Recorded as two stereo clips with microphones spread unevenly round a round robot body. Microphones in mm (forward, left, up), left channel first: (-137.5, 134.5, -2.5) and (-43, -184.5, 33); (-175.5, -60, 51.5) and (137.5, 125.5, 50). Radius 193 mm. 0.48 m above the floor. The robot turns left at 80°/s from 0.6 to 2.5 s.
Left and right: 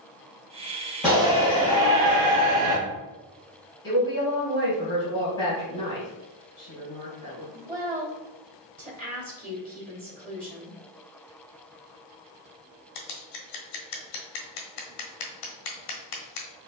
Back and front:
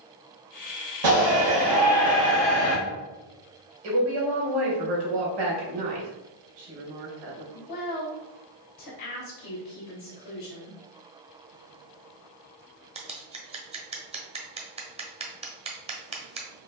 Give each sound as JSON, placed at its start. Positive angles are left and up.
{"t": 1.0, "sound": "a shout", "azimuth_deg": 30, "distance_m": 2.0}
{"t": 3.8, "sound": "a woman speaking", "azimuth_deg": 25, "distance_m": 2.5}
{"t": 7.5, "sound": "a woman speaking", "azimuth_deg": -145, "distance_m": 2.5}
{"t": 12.9, "sound": "scissors", "azimuth_deg": 105, "distance_m": 1.3}